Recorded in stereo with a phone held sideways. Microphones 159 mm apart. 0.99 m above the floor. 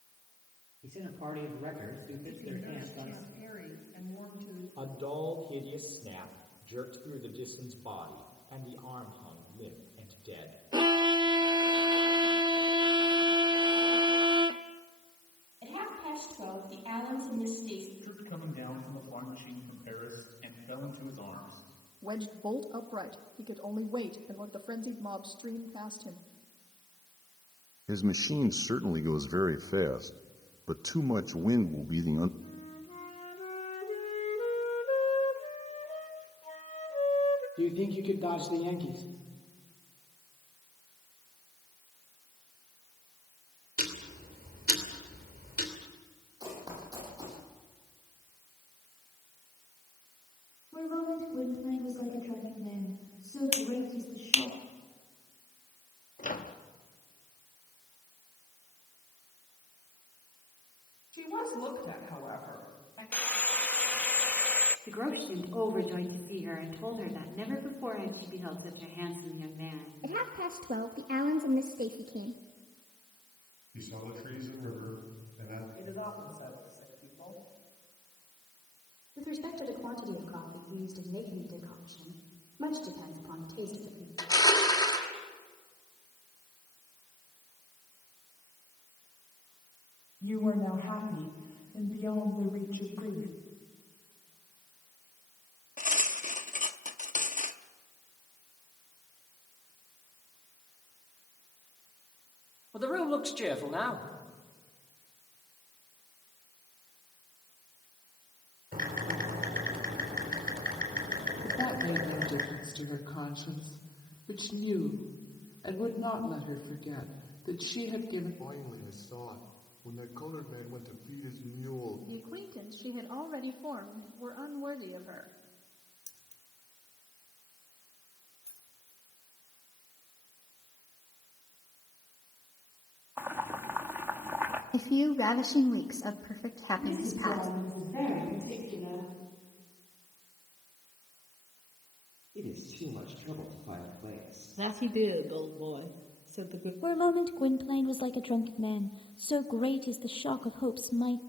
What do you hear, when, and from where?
0.8 s a man speaking: 55° right (ahead or behind), 3 m
2.2 s a woman speaking: 85° left, 5 m
4.8 s a man speaking: 40° right (ahead or behind), 2.5 m
10.7 s a violin: 30° right (ahead or behind), 0.6 m
15.6 s a woman speaking: 40° right (ahead or behind), 6.5 m
18.0 s a man speaking: 60° left (ahead or behind), 5.5 m
22.0 s a woman speaking: 30° right (ahead or behind), 1.5 m
27.9 s a man speaking: 25° right (ahead or behind), 0.7 m
32.4 s a flute: 50° left (ahead or behind), 1.6 m
37.6 s a man speaking: 40° left (ahead or behind), 2.5 m
43.8 s ticking: 80° right, 2.5 m
46.4 s running footsteps: 25° right (ahead or behind), 9.5 m
50.7 s a woman speaking: 25° left (ahead or behind), 9.5 m
53.5 s a finger snap: 45° left (ahead or behind), 0.6 m
56.2 s a microwave: 60° left (ahead or behind), 1.4 m
61.1 s a woman speaking: 30° left (ahead or behind), 6.5 m
63.1 s sawing: 10° left (ahead or behind), 0.7 m
64.9 s a woman speaking: 10° right (ahead or behind), 3 m
70.0 s a woman speaking: 75° right (ahead or behind), 1.1 m
73.7 s a man speaking: 80° right, 7 m
75.7 s a woman speaking: 55° left (ahead or behind), 6.5 m
79.2 s a woman speaking: 30° right (ahead or behind), 4 m
84.2 s crushing: 25° left (ahead or behind), 1.8 m
90.2 s a woman speaking: 25° left (ahead or behind), 4.5 m
95.8 s cutlery clinking: 60° left (ahead or behind), 0.9 m
102.7 s a man speaking: centre (ahead or behind), 2.5 m
108.7 s typing on a keyboard: 80° right, 4 m
111.4 s a woman speaking: 30° left (ahead or behind), 3 m
118.4 s a man speaking: 30° left (ahead or behind), 2.5 m
122.1 s a woman speaking: 25° right (ahead or behind), 1.9 m
126.1 s keys jangling: 50° left (ahead or behind), 1.8 m
128.4 s keys jangling: 40° right (ahead or behind), 4 m
133.2 s boiling: 15° right (ahead or behind), 1.5 m
134.7 s a woman speaking: 25° left (ahead or behind), 1.5 m
136.8 s a woman speaking: 15° left (ahead or behind), 8 m
142.3 s a man speaking: 50° right (ahead or behind), 2.5 m
144.6 s a woman speaking: 50° right (ahead or behind), 1.7 m
146.8 s a woman speaking: 35° left (ahead or behind), 1.1 m